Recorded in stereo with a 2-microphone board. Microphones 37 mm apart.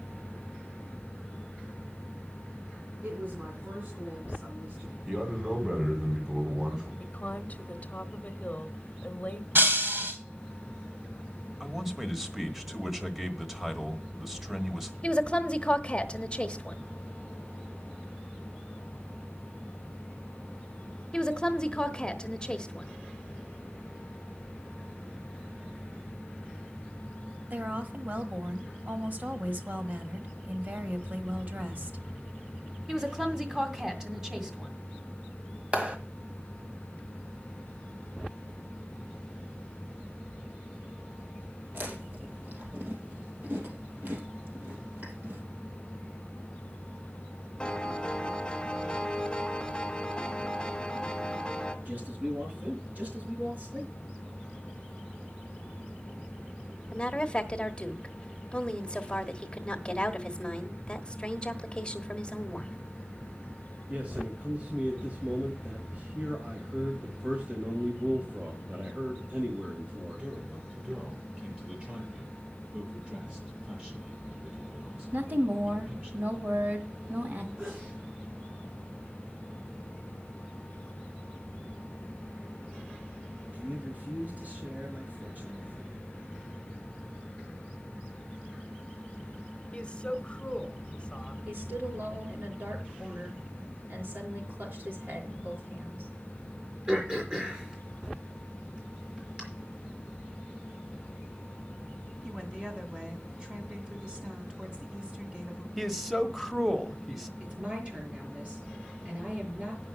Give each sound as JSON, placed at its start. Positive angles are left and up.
{"t": 3.0, "sound": "a woman speaking", "side_deg": -45, "distance_m": 3.0}
{"t": 5.1, "sound": "a man speaking", "side_deg": -20, "distance_m": 2.5}
{"t": 7.0, "sound": "a woman speaking", "side_deg": 40, "distance_m": 1.1}
{"t": 9.6, "sound": "breaking glass", "side_deg": -70, "distance_m": 4.5}
{"t": 11.6, "sound": "a man speaking", "side_deg": -10, "distance_m": 1.4}
{"t": 15.0, "sound": "a woman speaking", "side_deg": 25, "distance_m": 1.1}
{"t": 21.1, "sound": "a woman speaking", "side_deg": 20, "distance_m": 1.1}
{"t": 27.5, "sound": "a woman speaking", "side_deg": -50, "distance_m": 1.4}
{"t": 32.9, "sound": "a woman speaking", "side_deg": -15, "distance_m": 2.0}
{"t": 35.7, "sound": "a clap", "side_deg": -35, "distance_m": 1.7}
{"t": 41.7, "sound": "chewing", "side_deg": -60, "distance_m": 3.0}
{"t": 47.6, "sound": "a piano", "side_deg": 20, "distance_m": 1.5}
{"t": 51.9, "sound": "a man speaking", "side_deg": -55, "distance_m": 7.0}
{"t": 56.9, "sound": "a woman speaking", "side_deg": 25, "distance_m": 1.3}
{"t": 63.9, "sound": "a man speaking", "side_deg": -40, "distance_m": 1.8}
{"t": 70.2, "sound": "a man speaking", "side_deg": -35, "distance_m": 7.5}
{"t": 75.1, "sound": "a woman speaking", "side_deg": -55, "distance_m": 2.5}
{"t": 77.6, "sound": "a sneeze", "side_deg": -25, "distance_m": 4.0}
{"t": 83.5, "sound": "a man speaking", "side_deg": -45, "distance_m": 2.0}
{"t": 89.7, "sound": "a man speaking", "side_deg": 30, "distance_m": 1.3}
{"t": 91.5, "sound": "a woman speaking", "side_deg": -75, "distance_m": 5.0}
{"t": 96.9, "sound": "throat clearing", "side_deg": -30, "distance_m": 4.0}
{"t": 102.2, "sound": "a woman speaking", "side_deg": -30, "distance_m": 3.0}
{"t": 105.8, "sound": "a man speaking", "side_deg": -5, "distance_m": 1.2}
{"t": 107.4, "sound": "a woman speaking", "side_deg": -40, "distance_m": 6.0}